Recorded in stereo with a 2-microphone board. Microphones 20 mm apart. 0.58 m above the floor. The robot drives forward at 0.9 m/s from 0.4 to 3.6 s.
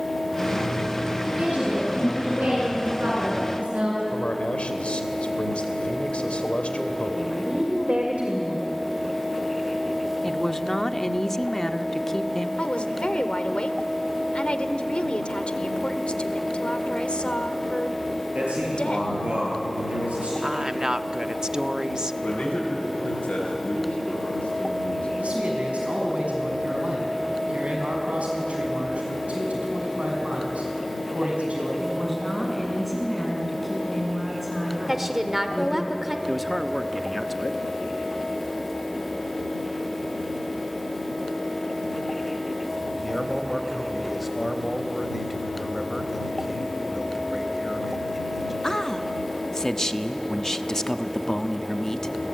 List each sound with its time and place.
1.2 s a woman speaking: 80° right, 8 m
4.1 s a man speaking: 65° left (ahead or behind), 2.5 m
7.2 s a woman speaking: 65° right (ahead or behind), 2.5 m
10.2 s a woman speaking: 20° left (ahead or behind), 1.0 m
12.6 s a woman speaking: 55° left (ahead or behind), 1.7 m
18.4 s a man speaking: 80° right, 10 m
20.4 s a woman speaking: 35° right (ahead or behind), 0.8 m
22.2 s a man speaking: 65° left (ahead or behind), 8.5 m
25.2 s a man speaking: 80° right, 6 m
31.8 s a woman speaking: 10° right (ahead or behind), 7 m
34.9 s a woman speaking: 15° right (ahead or behind), 1.5 m
36.3 s a man speaking: centre (ahead or behind), 1.0 m
42.9 s a man speaking: 15° right (ahead or behind), 2.5 m
48.6 s a man speaking: 30° left (ahead or behind), 0.9 m